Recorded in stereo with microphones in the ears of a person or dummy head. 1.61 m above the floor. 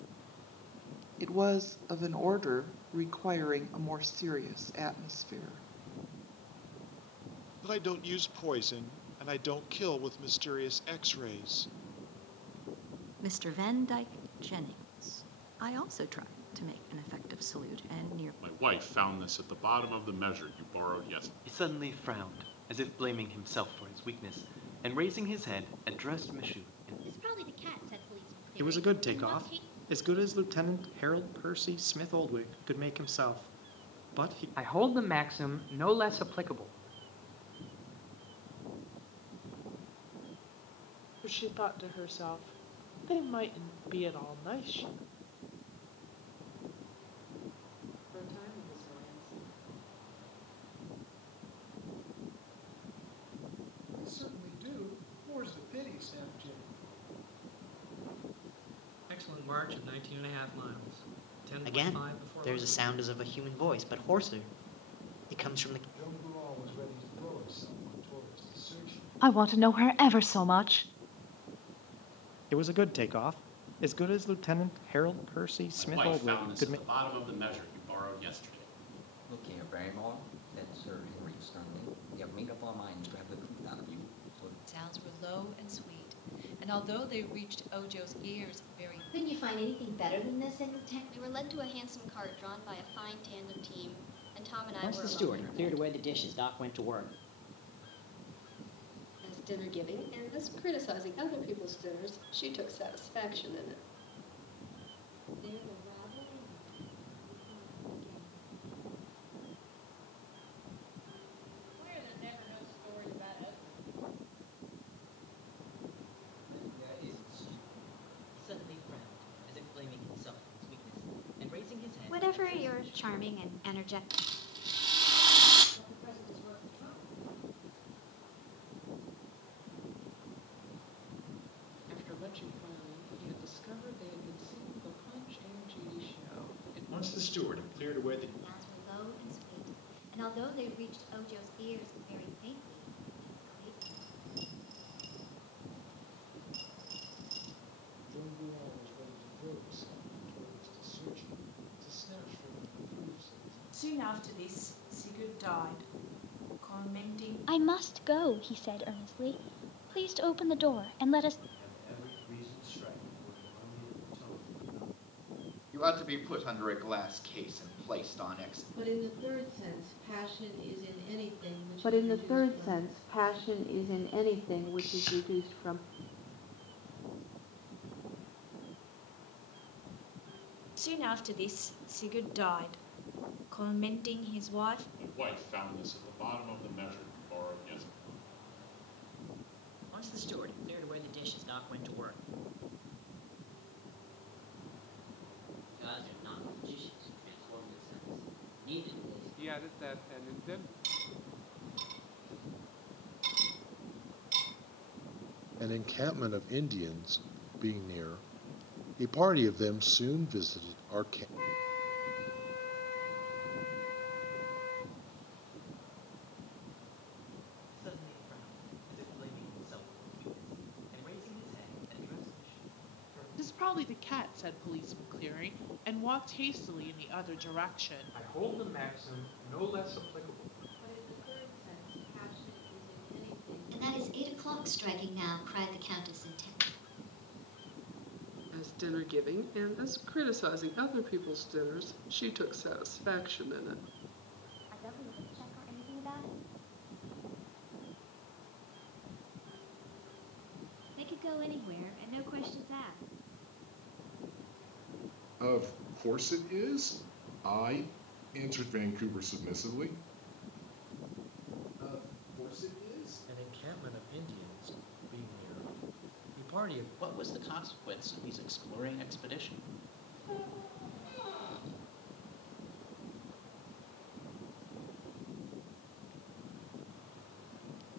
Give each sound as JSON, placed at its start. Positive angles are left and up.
{"t": 1.2, "sound": "a woman speaking", "side_deg": -15, "distance_m": 1.3}
{"t": 7.6, "sound": "a man speaking", "side_deg": 30, "distance_m": 0.6}
{"t": 13.2, "sound": "a woman speaking", "side_deg": -60, "distance_m": 0.5}
{"t": 18.4, "sound": "a man speaking", "side_deg": -75, "distance_m": 1.2}
{"t": 21.4, "sound": "a man speaking", "side_deg": -10, "distance_m": 1.2}
{"t": 27.1, "sound": "a woman speaking", "side_deg": -40, "distance_m": 1.7}
{"t": 28.6, "sound": "a man speaking", "side_deg": -65, "distance_m": 1.1}
{"t": 34.6, "sound": "a man speaking", "side_deg": -5, "distance_m": 1.0}
{"t": 41.2, "sound": "a woman speaking", "side_deg": 35, "distance_m": 1.0}
{"t": 48.1, "sound": "a woman speaking", "side_deg": 20, "distance_m": 6.0}
{"t": 54.0, "sound": "a man speaking", "side_deg": -45, "distance_m": 3.5}
{"t": 59.1, "sound": "a man speaking", "side_deg": -85, "distance_m": 2.0}
{"t": 61.6, "sound": "a man speaking", "side_deg": 70, "distance_m": 1.6}
{"t": 66.0, "sound": "a man speaking", "side_deg": 25, "distance_m": 4.5}
{"t": 69.2, "sound": "a woman speaking", "side_deg": 15, "distance_m": 0.6}
{"t": 72.5, "sound": "a man speaking", "side_deg": 35, "distance_m": 0.6}
{"t": 75.8, "sound": "a man speaking", "side_deg": -65, "distance_m": 4.0}
{"t": 79.3, "sound": "a man speaking", "side_deg": 65, "distance_m": 3.0}
{"t": 84.7, "sound": "a woman speaking", "side_deg": 60, "distance_m": 2.5}
{"t": 89.1, "sound": "a woman speaking", "side_deg": 50, "distance_m": 3.0}
{"t": 91.1, "sound": "a woman speaking", "side_deg": 5, "distance_m": 3.5}
{"t": 94.8, "sound": "a man speaking", "side_deg": 50, "distance_m": 1.3}
{"t": 99.2, "sound": "a woman speaking", "side_deg": 35, "distance_m": 5.0}
{"t": 105.4, "sound": "a woman speaking", "side_deg": -30, "distance_m": 6.0}
{"t": 111.8, "sound": "a woman speaking", "side_deg": -40, "distance_m": 3.5}
{"t": 116.5, "sound": "a man speaking", "side_deg": -85, "distance_m": 3.0}
{"t": 118.3, "sound": "a man speaking", "side_deg": 0, "distance_m": 7.0}
{"t": 122.1, "sound": "a woman speaking", "side_deg": 85, "distance_m": 1.9}
{"t": 124.1, "sound": "a rattle", "side_deg": -20, "distance_m": 1.5}
{"t": 125.8, "sound": "a woman speaking", "side_deg": 80, "distance_m": 6.5}
{"t": 131.9, "sound": "a woman speaking", "side_deg": -5, "distance_m": 7.5}
{"t": 136.9, "sound": "a man speaking", "side_deg": 70, "distance_m": 6.0}
{"t": 138.4, "sound": "a woman speaking", "side_deg": 85, "distance_m": 2.5}
{"t": 143.8, "sound": "a dropped coin", "side_deg": -65, "distance_m": 4.0}
{"t": 148.1, "sound": "a man speaking", "side_deg": -40, "distance_m": 8.0}
{"t": 153.7, "sound": "a woman speaking", "side_deg": 65, "distance_m": 3.5}
{"t": 157.5, "sound": "a woman speaking", "side_deg": 30, "distance_m": 0.7}
{"t": 161.5, "sound": "a man speaking", "side_deg": 50, "distance_m": 9.5}
{"t": 165.7, "sound": "a man speaking", "side_deg": -5, "distance_m": 4.5}
{"t": 168.8, "sound": "a woman speaking", "side_deg": -30, "distance_m": 7.0}
{"t": 171.8, "sound": "a woman speaking", "side_deg": 25, "distance_m": 1.0}
{"t": 174.8, "sound": "a whoosh", "side_deg": 50, "distance_m": 4.5}
{"t": 180.8, "sound": "a woman speaking", "side_deg": 75, "distance_m": 1.8}
{"t": 185.0, "sound": "a man speaking", "side_deg": 50, "distance_m": 7.0}
{"t": 189.9, "sound": "a man speaking", "side_deg": -80, "distance_m": 2.5}
{"t": 195.7, "sound": "a man speaking", "side_deg": -70, "distance_m": 4.0}
{"t": 199.4, "sound": "a man speaking", "side_deg": 5, "distance_m": 1.2}
{"t": 200.8, "sound": "cutlery clinking", "side_deg": -40, "distance_m": 1.4}
{"t": 205.6, "sound": "a man speaking", "side_deg": -15, "distance_m": 0.6}
{"t": 211.4, "sound": "a flute", "side_deg": 65, "distance_m": 4.5}
{"t": 217.7, "sound": "a man speaking", "side_deg": 15, "distance_m": 5.0}
{"t": 223.4, "sound": "a woman speaking", "side_deg": 55, "distance_m": 0.8}
{"t": 228.1, "sound": "a man speaking", "side_deg": 40, "distance_m": 6.0}
{"t": 230.8, "sound": "a woman speaking", "side_deg": 40, "distance_m": 8.5}
{"t": 233.7, "sound": "a woman speaking", "side_deg": -70, "distance_m": 4.5}
{"t": 236.6, "sound": "laughter", "side_deg": 15, "distance_m": 2.5}
{"t": 238.5, "sound": "a woman speaking", "side_deg": -70, "distance_m": 1.5}
{"t": 244.7, "sound": "a woman speaking", "side_deg": -10, "distance_m": 2.5}
{"t": 251.0, "sound": "a woman speaking", "side_deg": -65, "distance_m": 1.1}
{"t": 255.4, "sound": "a man speaking", "side_deg": -50, "distance_m": 1.9}
{"t": 261.8, "sound": "a man speaking", "side_deg": 60, "distance_m": 5.0}
{"t": 263.3, "sound": "a man speaking", "side_deg": -65, "distance_m": 1.6}
{"t": 267.0, "sound": "a man speaking", "side_deg": 35, "distance_m": 3.5}
{"t": 270.3, "sound": "a squeak", "side_deg": 45, "distance_m": 3.5}